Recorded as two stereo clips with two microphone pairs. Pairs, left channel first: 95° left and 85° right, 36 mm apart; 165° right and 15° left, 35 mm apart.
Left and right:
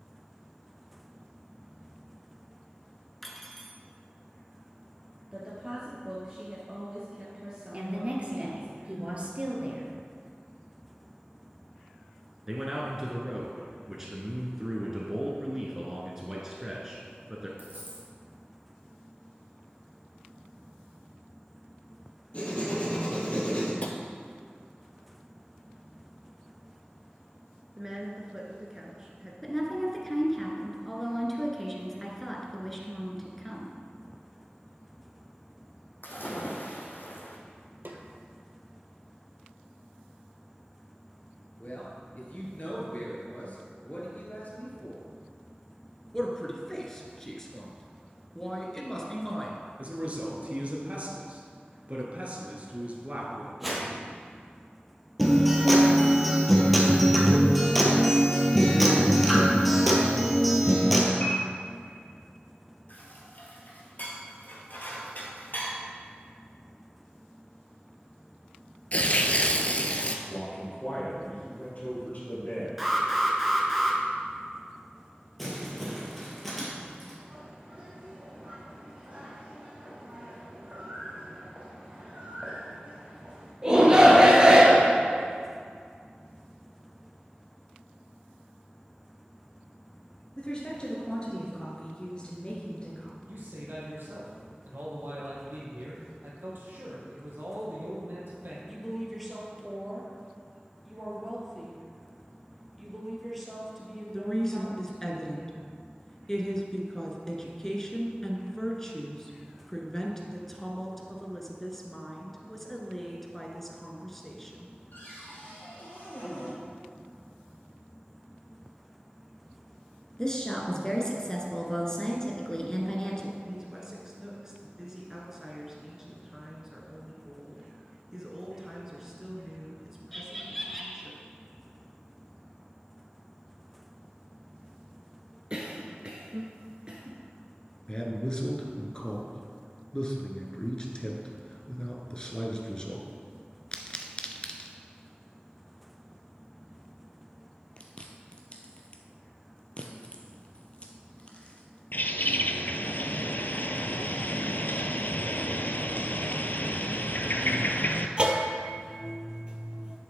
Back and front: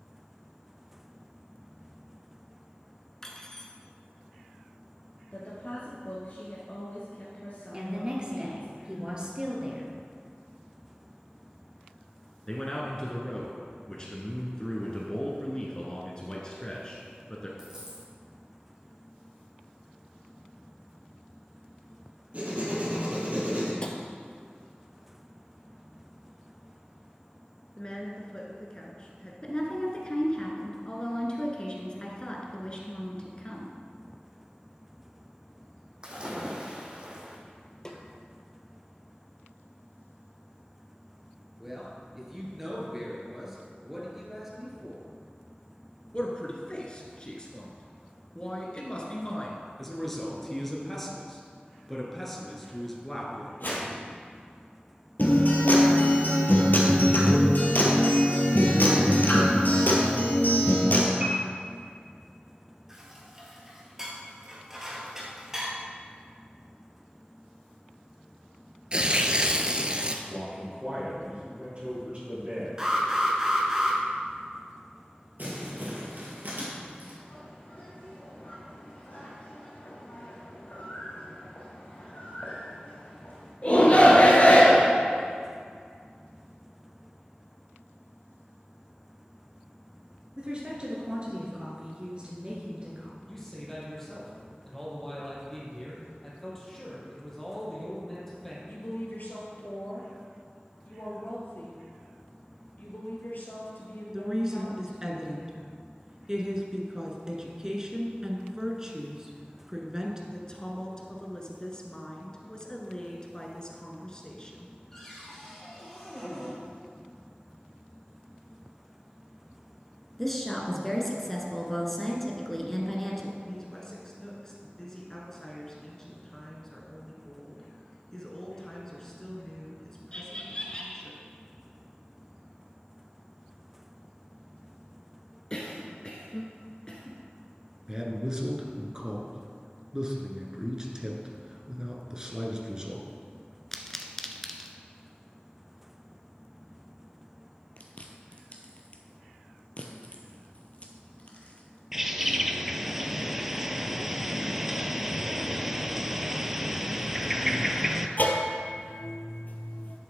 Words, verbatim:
The deposit book she had always kept herself. And the next day, he was still there. They went out into the road, which the moon threw into bold relief along its white stretch, but their... The man at the foot of the couch had... But nothing of the kind happened, although on two occasions I thought the wished moment had come. Well, if you know who Barry was, what did you ask me for? What a pretty face, she exclaimed. Why, it must be mine. As a result, he is a pessimist, but a pessimist who is black with it. Walking quietly, he went over to the bed. With respect to the quantity of coffee used in making Decon. You say that yourself. And all the while I've been here, I felt sure it was all the old man's family. You believe yourself poor? You are wealthy. You believe yourself to be... The reason is evident. It is because education and virtues prevent the tumult of Elizabeth's mind was allayed by this conversation. This shop was very successful both scientifically and financially. These Wessex nooks, the busy outsiders' ancient times are only old. His old times are still new, his present and future. Man whistled and called, listening after each attempt without the slightest result.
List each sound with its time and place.
3.2 s cutlery clinking: 170° left, 0.9 m
5.3 s a woman speaking: 155° right, 1.6 m
7.7 s a woman speaking: 45° right, 2 m
12.5 s a man speaking: 145° right, 1.2 m
17.6 s a dropped coin: 60° right, 3.5 m
22.3 s writing: 45° left, 2.5 m
23.8 s tapping: 135° left, 0.8 m
27.8 s a woman speaking: 140° right, 1.2 m
29.4 s a woman speaking: 175° left, 1.3 m
36.0 s a splash: 70° left, 1.4 m
37.9 s a snare drum: 100° right, 1.0 m
41.6 s a man speaking: 90° left, 2 m
46.1 s a man speaking: 160° left, 1.2 m
49.8 s a man speaking: 85° right, 1.7 m
53.6 s a whoosh: 175° right, 2.5 m
55.2 s a guitar: straight behind, 1.6 m
61.2 s a piano: 70° left, 3.5 m
62.9 s dishes clattering: 85° left, 1.8 m
68.9 s tearing paper: 60° left, 0.7 m
70.3 s a man speaking: 55° left, 3 m
72.8 s an alarm: 10° right, 1.6 m
75.4 s crumpling: 5° left, 3 m
77.2 s a bird: 140° right, 3 m
83.6 s a shout: 145° right, 1.7 m
90.4 s a woman speaking: 50° left, 1.7 m
93.3 s a man speaking: 90° right, 3 m
98.7 s a woman speaking: 175° right, 2 m
104.1 s a woman speaking: 45° left, 1.1 m
110.3 s a woman speaking: 170° left, 1.1 m
114.9 s a cupboard door: 115° left, 3.5 m
120.2 s a woman speaking: 115° left, 1.1 m
123.4 s a woman speaking: 130° right, 1.7 m
130.1 s laughter: 175° left, 1.1 m
135.5 s a cough: 125° right, 1.3 m
137.9 s a man speaking: 55° left, 1.2 m
143.7 s a pop: 115° left, 0.8 m
147.8 s chewing: 145° left, 1.1 m
151.9 s a bird: 90° left, 0.5 m
158.2 s a bell: 145° right, 0.9 m